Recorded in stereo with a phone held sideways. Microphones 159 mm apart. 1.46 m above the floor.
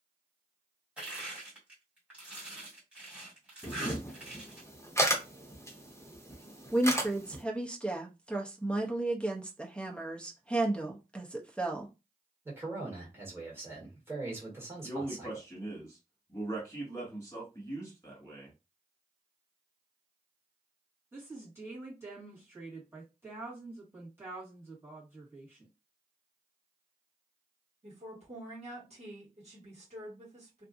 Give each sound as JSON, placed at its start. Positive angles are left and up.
{"t": 1.0, "sound": "crushing", "side_deg": -5, "distance_m": 1.9}
{"t": 3.6, "sound": "a camera shutter", "side_deg": 15, "distance_m": 0.6}
{"t": 6.7, "sound": "a woman speaking", "side_deg": 5, "distance_m": 0.6}
{"t": 12.4, "sound": "a man speaking", "side_deg": -15, "distance_m": 1.4}
{"t": 14.8, "sound": "a man speaking", "side_deg": 20, "distance_m": 1.8}
{"t": 21.1, "sound": "a woman speaking", "side_deg": -15, "distance_m": 1.6}
{"t": 27.8, "sound": "a woman speaking", "side_deg": -45, "distance_m": 1.5}